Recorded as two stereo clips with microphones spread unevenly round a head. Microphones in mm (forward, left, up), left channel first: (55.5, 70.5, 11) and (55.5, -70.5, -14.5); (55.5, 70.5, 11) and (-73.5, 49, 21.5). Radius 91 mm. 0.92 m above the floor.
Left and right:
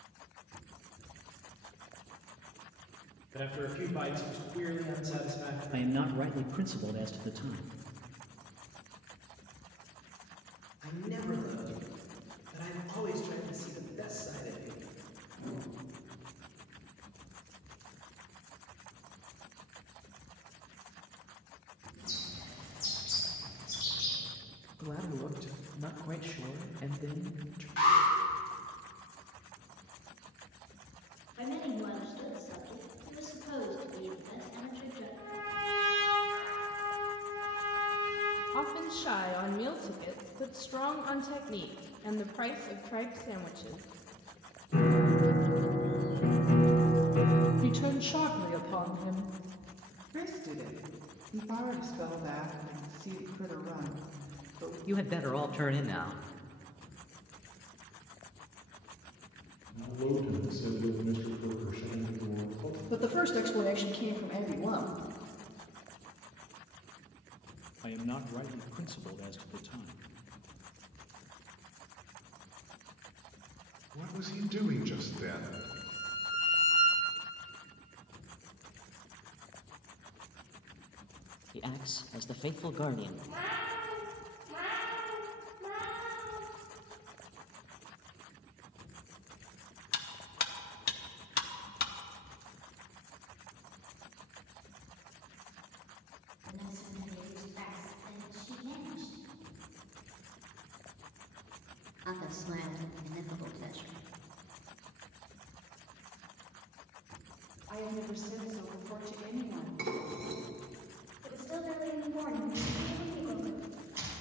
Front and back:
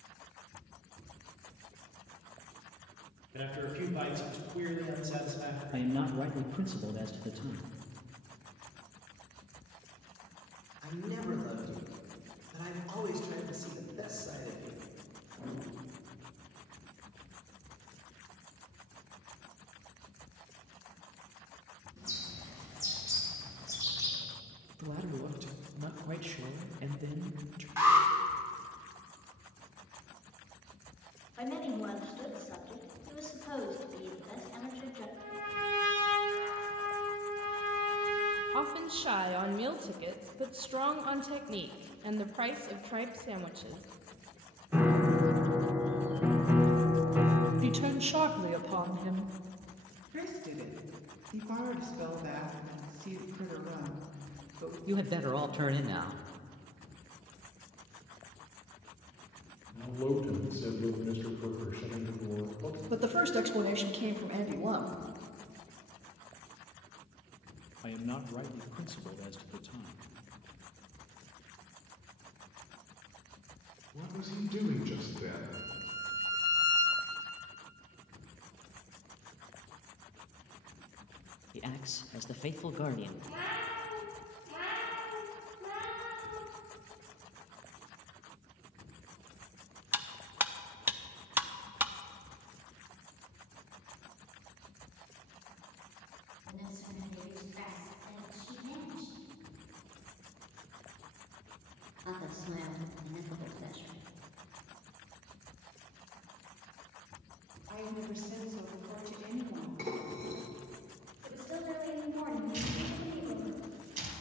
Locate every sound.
3.3 s a man speaking: 175° right, 2 m
5.7 s a man speaking: 110° right, 0.8 m
10.8 s a man speaking: 130° left, 3.5 m
15.3 s a whoosh: 120° left, 6 m
22.0 s a bird: 125° left, 5 m
24.8 s a man speaking: straight behind, 0.9 m
27.8 s an alarm: 120° left, 3 m
31.4 s a woman speaking: 95° left, 3.5 m
35.2 s a trumpet: 165° right, 2.5 m
38.5 s a woman speaking: 155° left, 0.7 m
44.7 s a piano: 115° left, 1.4 m
47.6 s a woman speaking: 155° left, 0.8 m
50.1 s a woman speaking: 155° right, 1.3 m
54.9 s a man speaking: 175° right, 0.6 m
59.7 s a man speaking: 80° left, 1.9 m
62.9 s a woman speaking: 155° left, 1.2 m
67.8 s a man speaking: 40° left, 0.8 m
73.9 s a man speaking: 115° right, 3 m
75.5 s a violin: 130° left, 4 m
81.5 s a man speaking: 30° left, 0.6 m
83.2 s a cat meowing: 170° right, 4 m
89.9 s cutlery clinking: 115° left, 0.7 m
96.5 s a woman speaking: 160° right, 5 m
102.0 s a woman speaking: 110° right, 1.7 m
107.7 s a woman speaking: 175° right, 2.5 m
109.8 s dishes clattering: 115° right, 2 m
111.2 s a woman speaking: 175° right, 3.5 m
112.5 s tearing paper: 170° right, 1.4 m